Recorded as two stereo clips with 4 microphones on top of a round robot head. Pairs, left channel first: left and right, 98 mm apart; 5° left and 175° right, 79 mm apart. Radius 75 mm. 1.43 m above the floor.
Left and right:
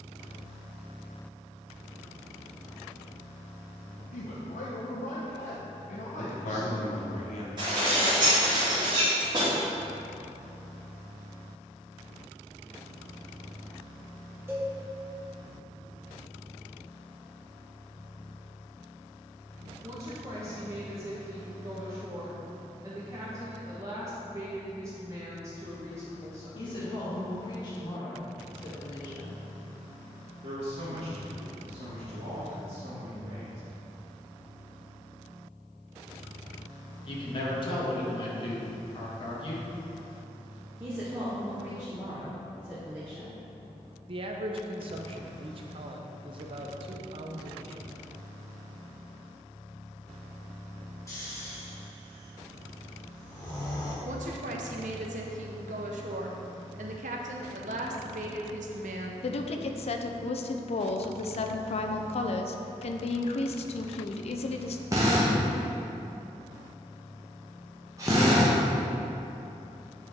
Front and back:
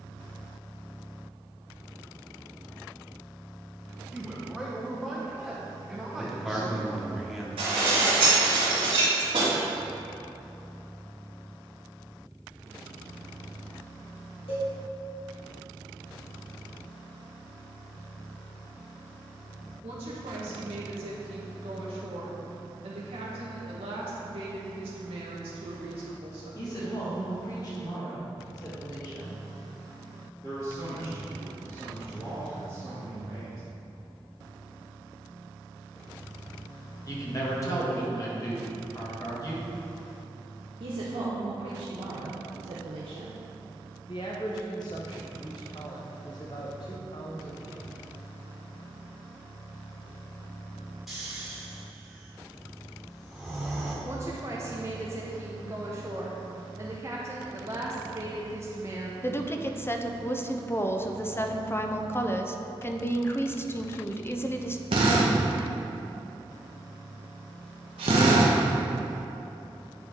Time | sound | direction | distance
4.1 | a man speaking | 90° left | 0.8 m
6.2 | a man speaking | 95° left | 1.4 m
7.6 | dishes clattering | 150° right | 2 m
14.5 | a cowbell | 20° right | 1.9 m
19.8 | a woman speaking | 160° right | 1.1 m
26.6 | a woman speaking | 45° left | 2.5 m
30.4 | a man speaking | 70° right | 2.0 m
37.0 | a man speaking | 50° left | 1.7 m
40.8 | a woman speaking | 165° right | 1.2 m
44.1 | a man speaking | 55° right | 0.7 m
51.1 | snoring | 100° left | 1.1 m
54.0 | a woman speaking | 105° right | 0.7 m
59.2 | a woman speaking | 65° left | 0.6 m
64.9 | a drill | 155° right | 0.8 m